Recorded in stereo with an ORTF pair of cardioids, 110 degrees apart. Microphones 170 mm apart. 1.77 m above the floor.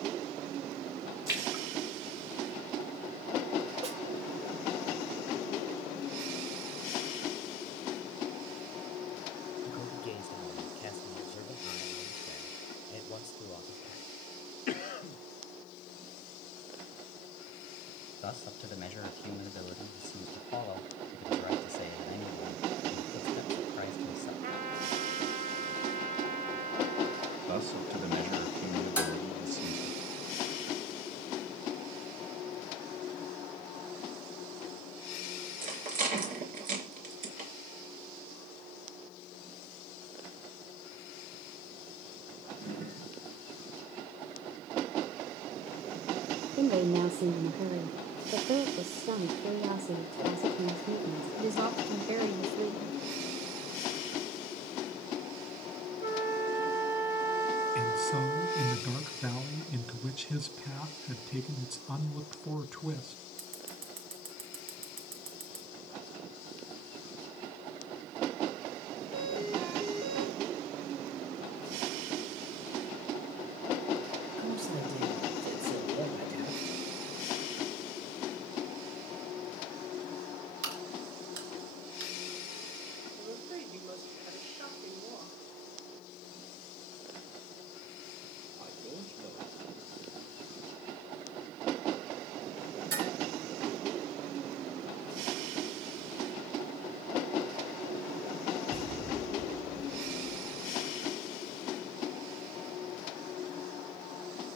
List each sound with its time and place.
1.3 s a splash: 20° right, 4.5 m
3.8 s a snare drum: 40° right, 0.9 m
9.7 s a man speaking: 40° left, 1.0 m
14.7 s a cough: 50° left, 0.9 m
18.2 s a man speaking: 45° left, 1.1 m
24.4 s a trumpet: 60° right, 1.7 m
27.5 s a man speaking: 45° right, 1.5 m
29.0 s dishes clattering: 10° right, 2.5 m
35.6 s a rattle: 55° right, 4.5 m
42.5 s a drawer: 70° right, 8 m
46.5 s a woman speaking: 40° right, 0.7 m
51.4 s a woman speaking: 35° right, 1.1 m
56.0 s a flute: 15° right, 1.6 m
57.8 s a man speaking: straight ahead, 2 m
63.4 s scissors: 60° right, 2.5 m
69.1 s a doorbell: 30° right, 4 m
74.4 s a man speaking: 65° right, 7 m
80.6 s a crack: 65° right, 4 m
83.2 s a woman speaking: 45° right, 7 m
88.6 s a man speaking: 45° right, 3.5 m
92.9 s dishes clattering: 65° right, 8 m
98.7 s an explosion: 35° right, 7 m